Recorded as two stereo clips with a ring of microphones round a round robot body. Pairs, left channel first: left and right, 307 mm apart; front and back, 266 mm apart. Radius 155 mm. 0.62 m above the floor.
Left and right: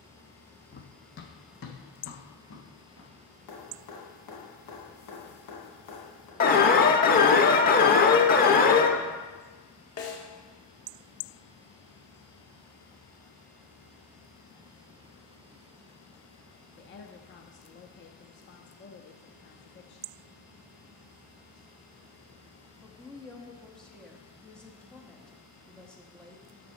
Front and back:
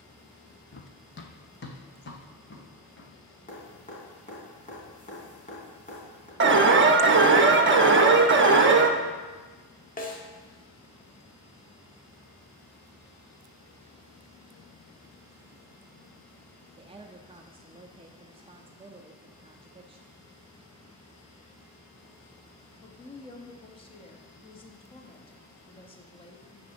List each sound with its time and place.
0.7 s running footsteps: 35° left, 0.9 m; by 3.1 s 50° left, 2.5 m
3.5 s dripping: 60° left, 2.5 m
6.4 s an alarm: 145° left, 0.9 m
10.0 s a snare drum: 55° left, 1.6 m
16.8 s a woman speaking: 120° left, 0.6 m
22.8 s a woman speaking: 5° left, 1.0 m